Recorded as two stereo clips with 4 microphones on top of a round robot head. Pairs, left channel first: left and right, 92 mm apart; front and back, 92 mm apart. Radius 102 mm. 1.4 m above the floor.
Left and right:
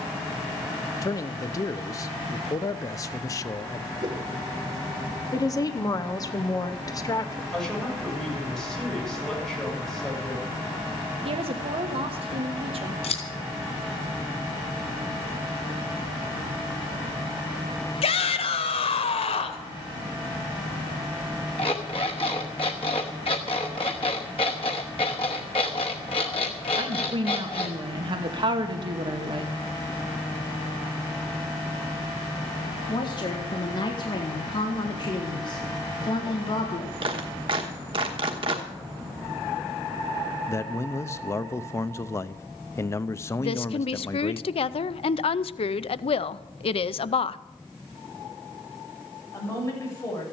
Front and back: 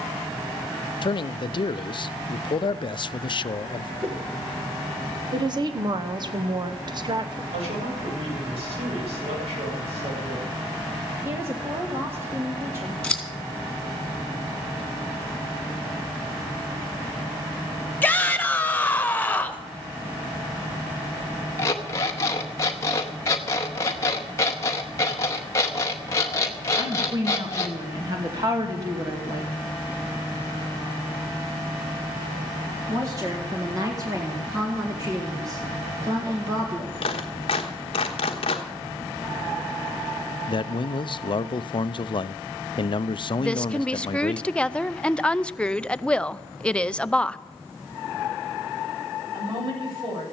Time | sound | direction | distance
1.0 | a man speaking | 35° left | 0.5 m
4.0 | a whoosh | 130° right | 2.5 m
5.3 | a woman speaking | 140° left | 1.1 m
7.5 | a woman speaking | 175° left | 7 m
11.2 | a woman speaking | 110° right | 1.6 m
13.0 | scissors | 80° left | 3 m
18.0 | a shout | 75° left | 1.8 m
21.6 | an alarm clock | 45° left | 0.8 m
26.8 | a woman speaking | 125° right | 2.5 m
32.9 | a woman speaking | 125° left | 2 m
37.0 | a clap | 45° right | 1.1 m
40.5 | a man speaking | 30° left | 0.5 m
43.4 | a woman speaking | 80° left | 0.6 m
49.3 | a woman speaking | 150° left | 8.5 m